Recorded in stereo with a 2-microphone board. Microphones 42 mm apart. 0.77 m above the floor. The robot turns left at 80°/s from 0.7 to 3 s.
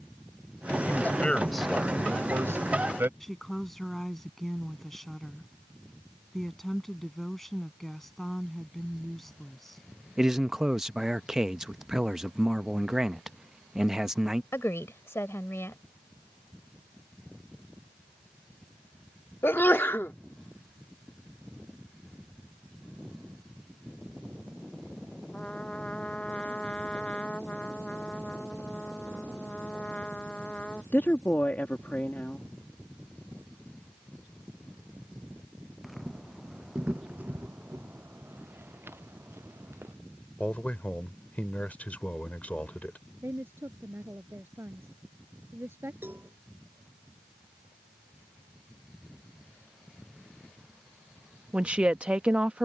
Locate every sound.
0.9 s a man speaking: 55° left; by 3.1 s 115° right
3.2 s a woman speaking: 10° left (ahead or behind)
10.2 s a man speaking: 15° right (ahead or behind)
14.5 s a woman speaking: 75° left (ahead or behind)
19.4 s a sneeze: 60° left (ahead or behind)
25.3 s a trumpet: 30° left (ahead or behind)
30.9 s a woman speaking: 45° left (ahead or behind)
35.8 s footsteps: 5° left (ahead or behind); by 40.0 s 70° right (ahead or behind)
40.4 s a man speaking: 35° left (ahead or behind)
43.2 s a woman speaking: 65° right (ahead or behind)
46.0 s a cowbell: 55° right (ahead or behind)
51.5 s a woman speaking: 25° right (ahead or behind)